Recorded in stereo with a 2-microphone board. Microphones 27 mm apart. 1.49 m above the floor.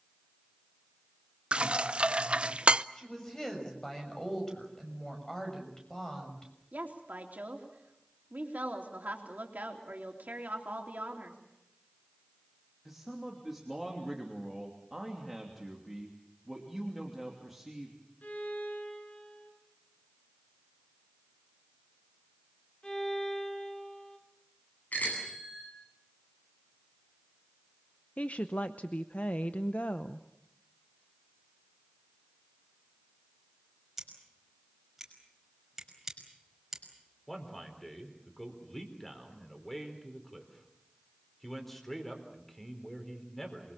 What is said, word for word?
She was his by an older and more ardent bond. Yes, by Jove. We fellows will have to look out, or you'll carry off all the honor. To sum up this long rigmarole, I have, dear Bee, what you no doubt perceive. He should like to be paid and go. One fine day, the goat leaped down and away to the cliff. He went straight up and came where he never had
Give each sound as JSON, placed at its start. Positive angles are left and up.
{"t": 1.5, "sound": "dishes clattering", "side_deg": -35, "distance_m": 0.5}
{"t": 3.0, "sound": "a woman speaking", "side_deg": 15, "distance_m": 6.5}
{"t": 6.7, "sound": "a woman speaking", "side_deg": -75, "distance_m": 3.5}
{"t": 12.8, "sound": "a man speaking", "side_deg": -10, "distance_m": 3.0}
{"t": 18.2, "sound": "a violin", "side_deg": 70, "distance_m": 4.5}
{"t": 22.8, "sound": "a violin", "side_deg": 35, "distance_m": 5.0}
{"t": 24.9, "sound": "a bicycle bell", "side_deg": 75, "distance_m": 8.5}
{"t": 28.2, "sound": "a woman speaking", "side_deg": 55, "distance_m": 0.7}
{"t": 34.0, "sound": "scissors", "side_deg": -10, "distance_m": 5.5}
{"t": 37.3, "sound": "a man speaking", "side_deg": 10, "distance_m": 4.0}